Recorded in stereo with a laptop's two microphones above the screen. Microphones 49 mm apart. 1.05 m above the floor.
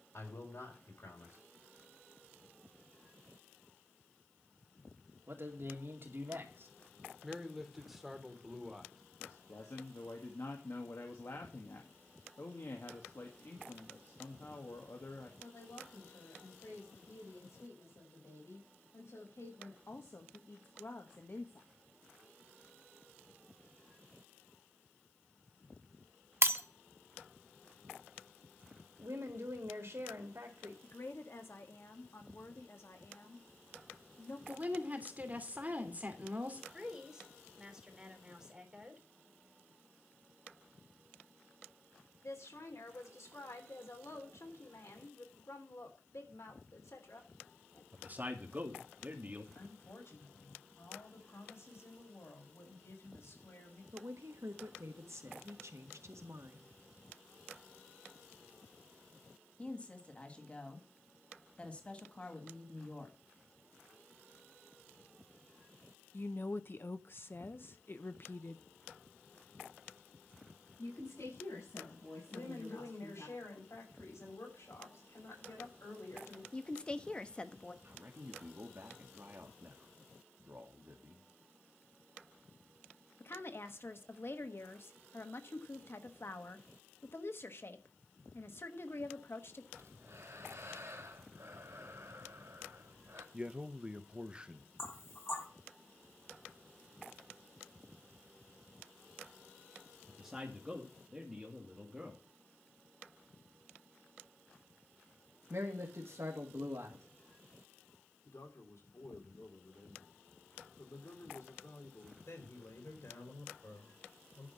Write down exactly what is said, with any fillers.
I will not, he promised. What did they mean to do next? Mary lifted startled blue eyes. Pleasant, though I did not know what I was laughing at. Only I had a slight inkling that somehow or other I... So they welcomed her and praised the beauty and sweetness of the baby, until Kate learned also he eats grubs and insects. Women doing their share in factory. Degraded as I am, unworthy as I am. Look, the women had stood as silent sentinels. Freeze, Master Meadow Mouse echoed. This Shriner was described as a low, chunky man with rum look, big mouth, et cetera. Besides the goat, their deal. Unfortunately, all the promises in the world wouldn't give him a square meal. But when he heard what David said, he changed his mind. He insisted I should go, that a special car would leave New York. You know what the oak says? It repeated. You can stay here, said the voice. Women doing their share in factories and workshops cannot get up earlier than... You can stay here, said the boy. I reckon you can go back and dry off now, drawled Zippy. The comet asters of later years are a much improved type of flower with a looser shape and a certain degree of approach to... Yet only a portion. Beside the goat, there kneeled a little girl. Mary lifted startled blue eyes. The doctor was boiling over with anger, but the memory was invaluable. Then he laid her down on the fur and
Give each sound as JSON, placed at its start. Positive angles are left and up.
{"t": 0.1, "sound": "a man speaking", "side_deg": 80, "distance_m": 5.0}
{"t": 5.3, "sound": "a man speaking", "side_deg": -50, "distance_m": 3.0}
{"t": 7.2, "sound": "a man speaking", "side_deg": -5, "distance_m": 3.0}
{"t": 9.2, "sound": "a man speaking", "side_deg": 65, "distance_m": 1.9}
{"t": 15.4, "sound": "a woman speaking", "side_deg": 85, "distance_m": 5.0}
{"t": 19.9, "sound": "a woman speaking", "side_deg": 60, "distance_m": 1.5}
{"t": 26.4, "sound": "breaking glass", "side_deg": -60, "distance_m": 1.0}
{"t": 29.0, "sound": "a woman speaking", "side_deg": -70, "distance_m": 2.0}
{"t": 30.8, "sound": "a woman speaking", "side_deg": 60, "distance_m": 2.5}
{"t": 34.5, "sound": "a woman speaking", "side_deg": -35, "distance_m": 3.0}
{"t": 36.7, "sound": "a woman speaking", "side_deg": -15, "distance_m": 4.0}
{"t": 42.2, "sound": "a woman speaking", "side_deg": 85, "distance_m": 3.0}
{"t": 47.9, "sound": "a man speaking", "side_deg": -40, "distance_m": 2.5}
{"t": 49.5, "sound": "a woman speaking", "side_deg": 65, "distance_m": 5.0}
{"t": 53.9, "sound": "a woman speaking", "side_deg": -75, "distance_m": 1.5}
{"t": 59.6, "sound": "a woman speaking", "side_deg": 25, "distance_m": 1.6}
{"t": 66.1, "sound": "a woman speaking", "side_deg": 50, "distance_m": 1.1}
{"t": 70.8, "sound": "a woman speaking", "side_deg": 80, "distance_m": 6.0}
{"t": 72.3, "sound": "a woman speaking", "side_deg": 80, "distance_m": 7.0}
{"t": 76.5, "sound": "a woman speaking", "side_deg": 20, "distance_m": 1.3}
{"t": 77.8, "sound": "a man speaking", "side_deg": -45, "distance_m": 1.6}
{"t": 83.2, "sound": "a woman speaking", "side_deg": 55, "distance_m": 1.2}
{"t": 89.7, "sound": "breathing", "side_deg": -70, "distance_m": 2.0}
{"t": 93.3, "sound": "a man speaking", "side_deg": -20, "distance_m": 0.7}
{"t": 94.8, "sound": "knocking", "side_deg": 60, "distance_m": 4.0}
{"t": 100.1, "sound": "a man speaking", "side_deg": -10, "distance_m": 2.0}
{"t": 105.5, "sound": "a man speaking", "side_deg": -75, "distance_m": 1.8}
{"t": 108.2, "sound": "a man speaking", "side_deg": 80, "distance_m": 3.0}
{"t": 112.2, "sound": "a man speaking", "side_deg": 70, "distance_m": 4.0}